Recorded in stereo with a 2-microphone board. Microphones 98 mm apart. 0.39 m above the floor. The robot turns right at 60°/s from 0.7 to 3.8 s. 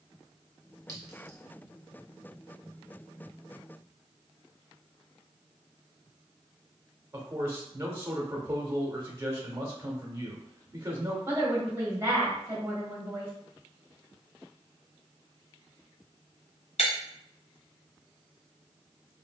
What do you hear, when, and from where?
0.9 s a clink: 35° right (ahead or behind), 0.9 m; by 1.4 s 25° right (ahead or behind), 0.9 m
7.1 s a man speaking: 25° right (ahead or behind), 0.8 m
11.3 s a woman speaking: 25° right (ahead or behind), 1.6 m
16.8 s breaking glass: 75° left (ahead or behind), 1.4 m